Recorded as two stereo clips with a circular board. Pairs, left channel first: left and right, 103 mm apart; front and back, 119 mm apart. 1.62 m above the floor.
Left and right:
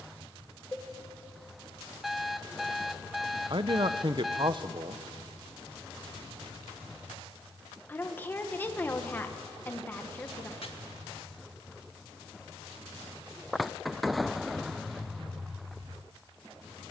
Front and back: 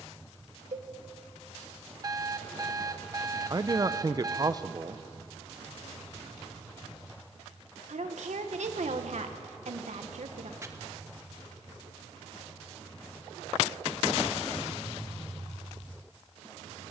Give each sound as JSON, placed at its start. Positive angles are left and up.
{"t": 0.7, "sound": "a cowbell", "azimuth_deg": 160, "distance_m": 2.5}
{"t": 2.0, "sound": "an alarm clock", "azimuth_deg": -175, "distance_m": 0.9}
{"t": 3.5, "sound": "a man speaking", "azimuth_deg": -125, "distance_m": 0.8}
{"t": 7.9, "sound": "a woman speaking", "azimuth_deg": 160, "distance_m": 1.7}
{"t": 10.6, "sound": "chopping", "azimuth_deg": 115, "distance_m": 1.5}